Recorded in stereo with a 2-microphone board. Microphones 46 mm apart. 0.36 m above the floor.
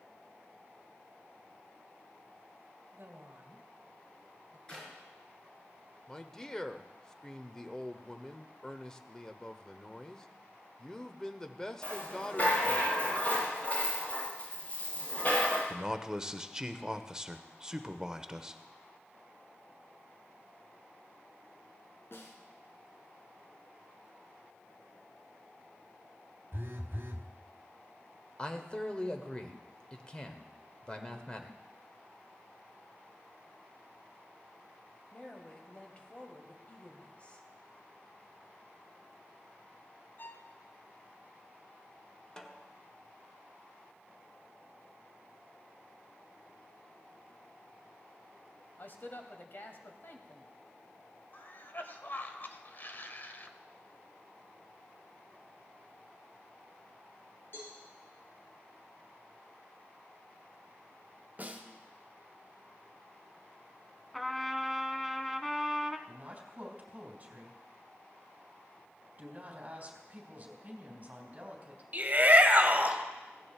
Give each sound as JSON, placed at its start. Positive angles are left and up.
{"t": 2.9, "sound": "a woman speaking", "side_deg": -50, "distance_m": 1.8}
{"t": 4.7, "sound": "a clap", "side_deg": 20, "distance_m": 5.5}
{"t": 6.1, "sound": "a man speaking", "side_deg": 15, "distance_m": 0.8}
{"t": 11.8, "sound": "a rattle", "side_deg": 35, "distance_m": 7.5}
{"t": 15.7, "sound": "a man speaking", "side_deg": -15, "distance_m": 0.8}
{"t": 22.1, "sound": "a snare drum", "side_deg": 55, "distance_m": 2.5}
{"t": 26.5, "sound": "a phone buzzing", "side_deg": -50, "distance_m": 1.2}
{"t": 28.4, "sound": "a man speaking", "side_deg": 20, "distance_m": 1.3}
{"t": 35.1, "sound": "a woman speaking", "side_deg": 25, "distance_m": 2.0}
{"t": 40.2, "sound": "a violin", "side_deg": 50, "distance_m": 1.4}
{"t": 42.4, "sound": "a snare drum", "side_deg": 15, "distance_m": 1.3}
{"t": 48.8, "sound": "a man speaking", "side_deg": 45, "distance_m": 1.7}
{"t": 51.3, "sound": "a cough", "side_deg": 45, "distance_m": 1.3}
{"t": 57.5, "sound": "a cowbell", "side_deg": 60, "distance_m": 6.0}
{"t": 61.4, "sound": "a snare drum", "side_deg": -35, "distance_m": 1.7}
{"t": 64.1, "sound": "a trumpet", "side_deg": 0, "distance_m": 0.8}
{"t": 66.1, "sound": "a woman speaking", "side_deg": -30, "distance_m": 3.5}
{"t": 71.9, "sound": "a shout", "side_deg": -35, "distance_m": 1.5}